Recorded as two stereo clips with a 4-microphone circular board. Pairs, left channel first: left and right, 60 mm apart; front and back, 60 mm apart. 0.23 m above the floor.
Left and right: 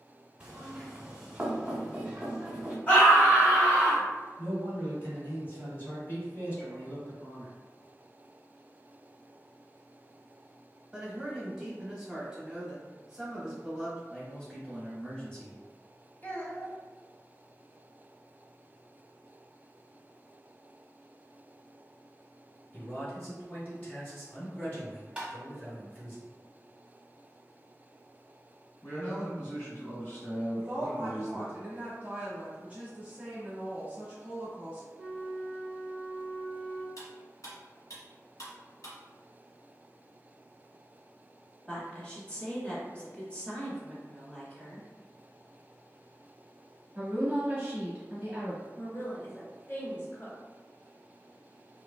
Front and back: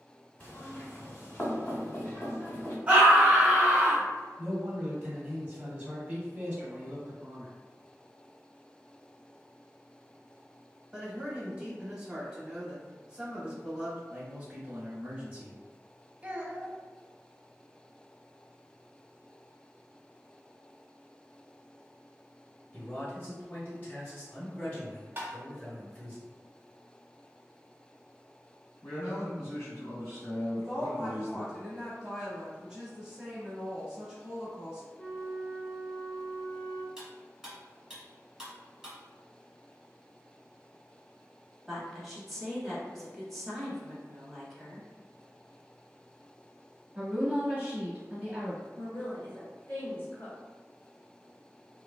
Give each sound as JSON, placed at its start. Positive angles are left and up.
{"t": 0.4, "sound": "knocking", "azimuth_deg": -25, "distance_m": 1.0}
{"t": 2.9, "sound": "a scream", "azimuth_deg": 110, "distance_m": 1.7}
{"t": 4.4, "sound": "a man speaking", "azimuth_deg": 115, "distance_m": 1.4}
{"t": 10.9, "sound": "a man speaking", "azimuth_deg": -150, "distance_m": 0.9}
{"t": 14.1, "sound": "a man speaking", "azimuth_deg": 140, "distance_m": 1.0}
{"t": 16.2, "sound": "a child speaking", "azimuth_deg": 125, "distance_m": 0.7}
{"t": 22.7, "sound": "a man speaking", "azimuth_deg": 55, "distance_m": 1.9}
{"t": 25.2, "sound": "tapping", "azimuth_deg": -165, "distance_m": 1.0}
{"t": 28.8, "sound": "a man speaking", "azimuth_deg": 30, "distance_m": 1.9}
{"t": 30.6, "sound": "a woman speaking", "azimuth_deg": -120, "distance_m": 1.4}
{"t": 35.0, "sound": "a flute", "azimuth_deg": 30, "distance_m": 0.6}
{"t": 37.0, "sound": "cutlery clinking", "azimuth_deg": 100, "distance_m": 1.4}
{"t": 41.7, "sound": "a woman speaking", "azimuth_deg": 95, "distance_m": 0.9}
{"t": 47.0, "sound": "a woman speaking", "azimuth_deg": -130, "distance_m": 1.3}
{"t": 48.8, "sound": "a woman speaking", "azimuth_deg": 40, "distance_m": 1.5}